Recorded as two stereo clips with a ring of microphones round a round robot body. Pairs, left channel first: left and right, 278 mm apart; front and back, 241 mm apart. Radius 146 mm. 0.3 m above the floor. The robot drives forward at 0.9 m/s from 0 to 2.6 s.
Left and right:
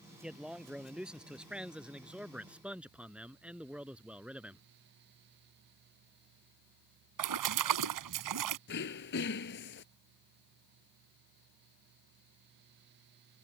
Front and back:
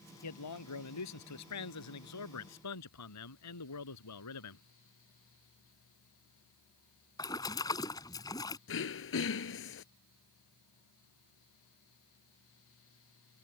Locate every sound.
0.2 s a man speaking: 5° right
7.2 s a splash: 75° right
8.7 s throat clearing: 35° left